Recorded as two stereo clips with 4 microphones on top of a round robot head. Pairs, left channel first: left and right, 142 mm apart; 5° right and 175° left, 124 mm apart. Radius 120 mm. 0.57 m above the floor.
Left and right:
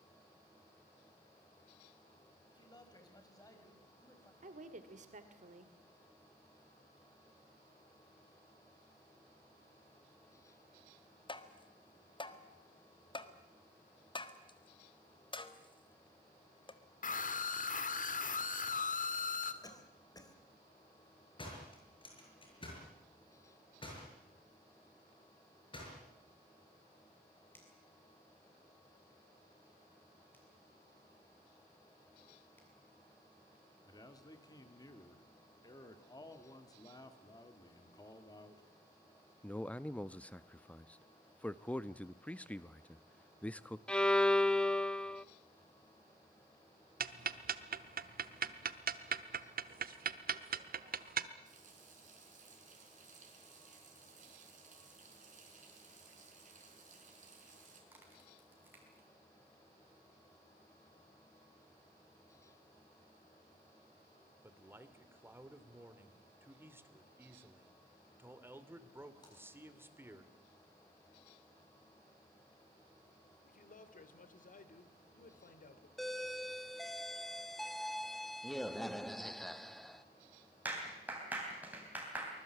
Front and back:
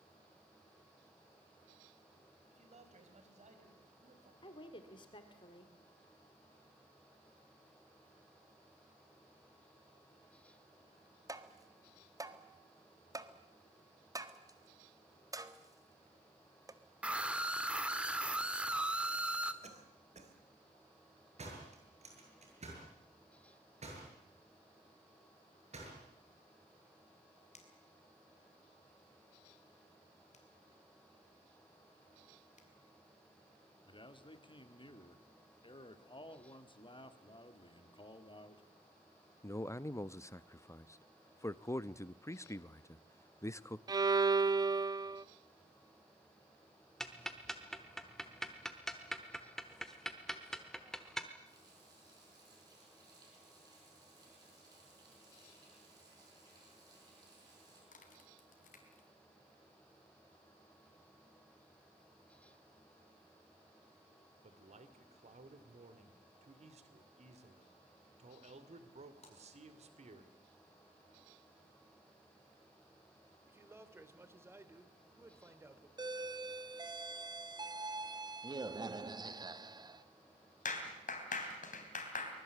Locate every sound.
2.5 s a man speaking: 150° left, 4 m; by 4.3 s 160° left, 5 m
4.4 s a woman speaking: 60° right, 2 m
11.3 s tapping: 125° left, 1.6 m
17.0 s a scream: 95° left, 2.5 m
19.6 s a cough: 150° left, 3.5 m
21.4 s a door slam: 145° left, 6.5 m
27.5 s a finger snap: 10° left, 3.5 m
33.9 s a man speaking: 30° left, 2 m
39.4 s a man speaking: 20° left, 0.6 m
43.9 s a violin: 170° left, 0.6 m
47.0 s ticking: 95° right, 1.0 m
51.5 s a running tap: 120° right, 5 m
57.9 s a crack: 15° right, 3.5 m
64.4 s a man speaking: 165° right, 2.5 m
69.2 s a splash: 25° left, 6 m
73.5 s a man speaking: 105° left, 2.5 m
76.0 s a doorbell: 175° left, 1.3 m
80.7 s a clap: 10° right, 3.5 m